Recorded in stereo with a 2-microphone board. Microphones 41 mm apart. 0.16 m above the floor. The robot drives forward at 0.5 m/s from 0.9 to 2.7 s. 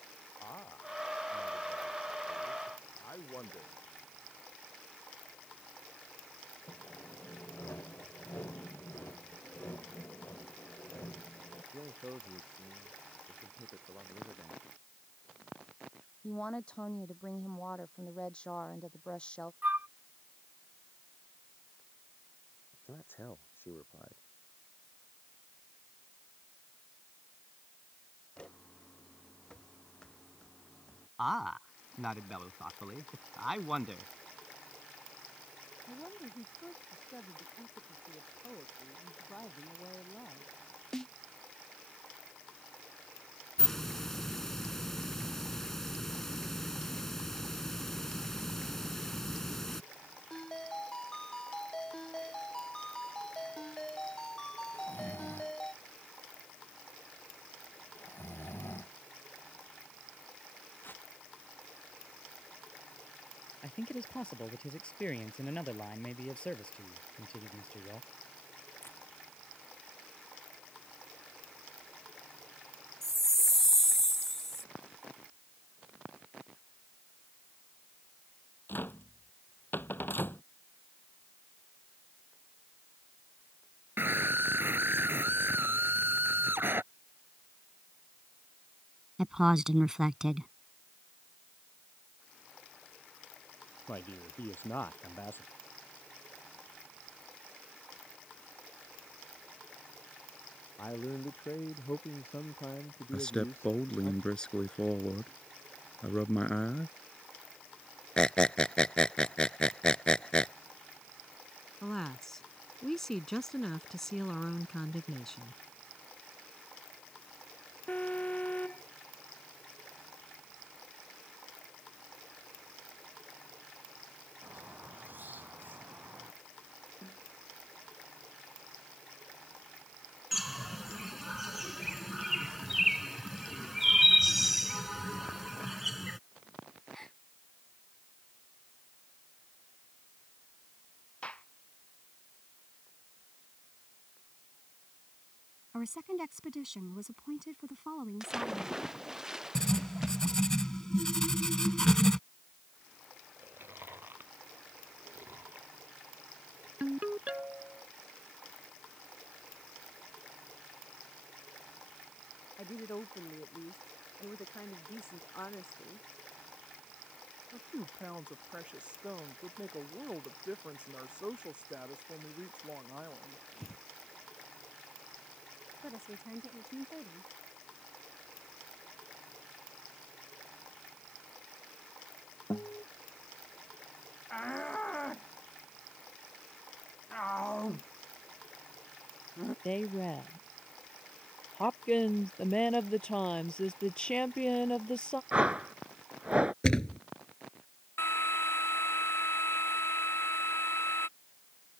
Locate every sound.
0.4 s a man speaking: 75° left (ahead or behind); by 3.8 s 70° left (ahead or behind)
6.7 s sawing: 65° left (ahead or behind)
11.7 s a man speaking: 55° right (ahead or behind)
16.2 s a woman speaking: 25° left (ahead or behind)
19.6 s a flute: 45° right (ahead or behind)
22.7 s a man speaking: 60° left (ahead or behind)
28.4 s footsteps: 25° left (ahead or behind); by 31.1 s 20° left (ahead or behind)
31.2 s a man speaking: 5° right (ahead or behind)
35.9 s a woman speaking: 20° left (ahead or behind)
40.9 s a snare drum: 15° left (ahead or behind)
43.6 s a hiss: 10° left (ahead or behind)
50.3 s a ringtone: 15° left (ahead or behind)
54.7 s snoring: 70° left (ahead or behind)
60.8 s tearing paper: 55° left (ahead or behind)
63.6 s a man speaking: 30° left (ahead or behind)
68.8 s a camera shutter: 70° left (ahead or behind)
73.0 s a chime: 10° left (ahead or behind)
78.7 s a cupboard door: 55° left (ahead or behind)
84.0 s a scream: 65° right (ahead or behind)
89.2 s a woman speaking: 15° right (ahead or behind)
93.9 s a man speaking: 55° left (ahead or behind)
100.8 s a man speaking: 65° left (ahead or behind)
103.1 s a man speaking: 20° left (ahead or behind)
108.2 s a squeak: 20° left (ahead or behind)
111.8 s a woman speaking: 10° left (ahead or behind)
117.9 s an alarm: 35° left (ahead or behind)
124.4 s a squeak: 50° right (ahead or behind)
127.0 s a snare drum: 85° left
130.3 s a bird: 5° right (ahead or behind)
136.9 s a gasp: 10° left (ahead or behind)
141.2 s a gunshot: 30° left (ahead or behind)
145.7 s a woman speaking: 10° right (ahead or behind)
148.2 s a splash: 10° right (ahead or behind)
149.6 s writing: 15° left (ahead or behind)
153.4 s chewing: 65° right (ahead or behind)
156.8 s a ringtone: 35° right (ahead or behind)
162.6 s a woman speaking: 70° left (ahead or behind)
167.5 s a woman speaking: 25° right (ahead or behind)
173.5 s breathing: centre (ahead or behind)
175.8 s a woman speaking: 10° right (ahead or behind)
182.5 s a guitar: 75° left (ahead or behind)
184.3 s a shout: 25° left (ahead or behind)
189.7 s a woman speaking: 25° left (ahead or behind)
195.3 s a whoosh: 30° right (ahead or behind)
196.6 s a thud: 20° left (ahead or behind)
198.0 s a drill: 85° left